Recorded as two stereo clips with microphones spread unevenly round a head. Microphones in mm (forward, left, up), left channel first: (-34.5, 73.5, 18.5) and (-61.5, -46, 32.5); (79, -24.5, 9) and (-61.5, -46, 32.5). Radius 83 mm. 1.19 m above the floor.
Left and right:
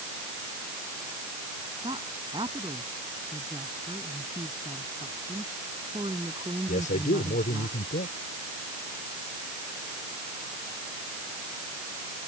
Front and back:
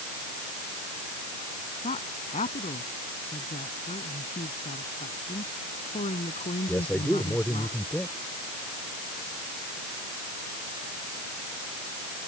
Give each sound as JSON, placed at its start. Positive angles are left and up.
{"t": 1.8, "sound": "a woman speaking", "azimuth_deg": -35}
{"t": 6.7, "sound": "a man speaking", "azimuth_deg": 95}